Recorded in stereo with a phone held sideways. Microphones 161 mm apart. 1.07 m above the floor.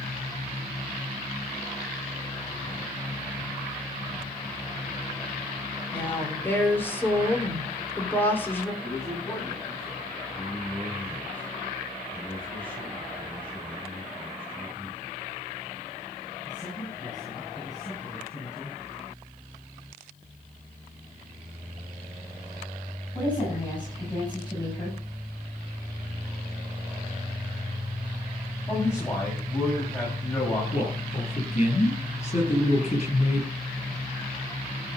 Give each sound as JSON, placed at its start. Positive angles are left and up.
{"t": 5.9, "sound": "a woman speaking", "side_deg": 10, "distance_m": 4.0}
{"t": 8.8, "sound": "a man speaking", "side_deg": 15, "distance_m": 7.5}
{"t": 10.3, "sound": "a man speaking", "side_deg": 10, "distance_m": 9.5}
{"t": 16.4, "sound": "a man speaking", "side_deg": 50, "distance_m": 6.5}
{"t": 23.1, "sound": "a woman speaking", "side_deg": 25, "distance_m": 9.0}
{"t": 28.7, "sound": "a man speaking", "side_deg": 15, "distance_m": 8.0}
{"t": 30.7, "sound": "a man speaking", "side_deg": 45, "distance_m": 8.5}